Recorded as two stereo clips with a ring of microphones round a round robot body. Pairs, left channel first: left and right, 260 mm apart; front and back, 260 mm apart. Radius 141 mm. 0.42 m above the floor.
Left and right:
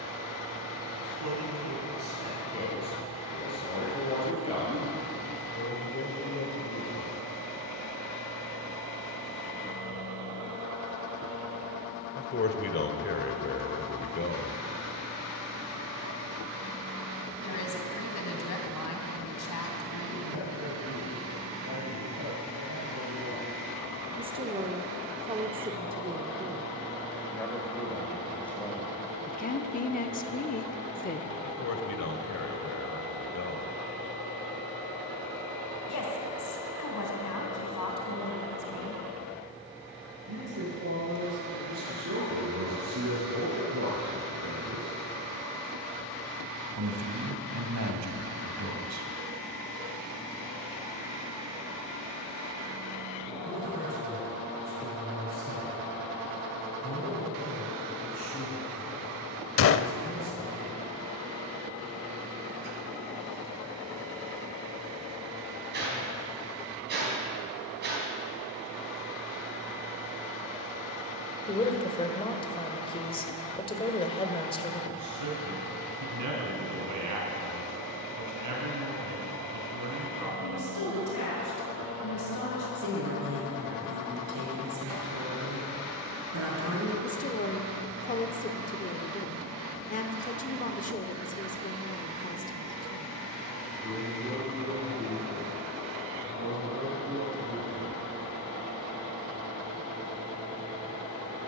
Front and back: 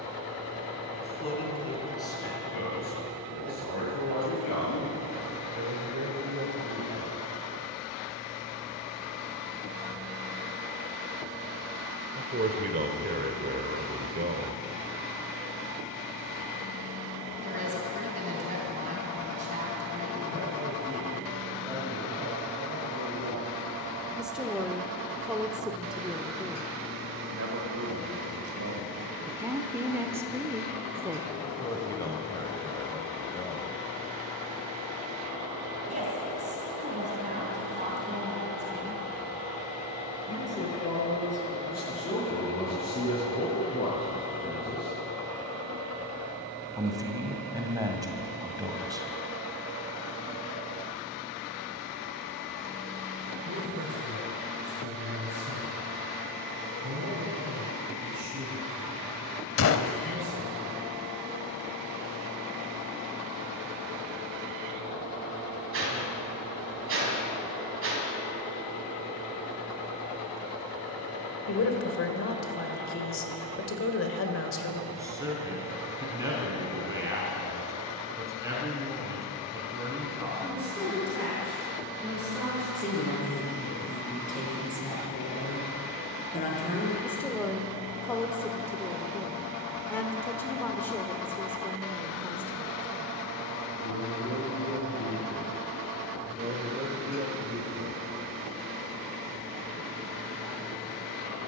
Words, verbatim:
Floating stick boat. Okay, sorry for what you've done. Very, very good at what you've done. Of course, we don't carry it wherever we go. There is a friend in the direct line on the chat, Randy. That would be Randy. How how where are you at? Mister Warrior, call it Sydney to the early bird. That would be like which one? Down Phoenix Creek. Say. Of course, we don't carry it wherever we go. Yes, Sydney was around a lot in the nineteen. Music was Mister Silver was C S Gold Rock bassist. On the feed and management of dogs. With regards to the story of Sydney, I want to kind of shoot it to you as instantly. He would have preferred not to find the keys, but to go to the headmaster room. Cedric could never be the way out of it, but every moment of learning taught him a skill attached. He was not singularly feared from taking step forward, but a friend. Mister Warrior, call it Sydney to the early bird. And touching him on the shoulder as he was going away caused him to turn. Very, very good, Ethan. Very, very good, Ethan.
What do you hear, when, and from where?
1.0 s a man speaking: 65° right, 4 m; by 3.5 s 85° right, 6 m
2.5 s a man speaking: 20° left, 6.5 m
5.4 s a man speaking: 135° left, 2.0 m
12.2 s a man speaking: 130° left, 1.3 m
17.4 s a woman speaking: 115° left, 2.5 m
20.2 s a man speaking: 100° left, 6 m
24.2 s a woman speaking: 95° right, 0.8 m
27.3 s a man speaking: 175° left, 2 m
29.3 s a woman speaking: 105° left, 0.8 m
31.4 s a man speaking: 80° left, 1.5 m
35.9 s a woman speaking: 115° left, 3 m
40.3 s a man speaking: 60° right, 6 m
41.7 s a man speaking: 55° right, 5 m
46.8 s a man speaking: 105° right, 2.5 m
53.5 s a man speaking: 145° left, 3 m
59.6 s a gunshot: 50° left, 0.6 m
65.7 s a whoosh: 145° right, 4 m
71.5 s a woman speaking: 25° left, 1.7 m
74.9 s a man speaking: 100° right, 4.5 m
80.4 s a woman speaking: 85° left, 7.5 m
82.8 s a woman speaking: 60° right, 5.5 m
87.0 s a woman speaking: 75° left, 1.2 m
93.7 s a man speaking: 10° right, 4 m
96.2 s a man speaking: 125° right, 2.5 m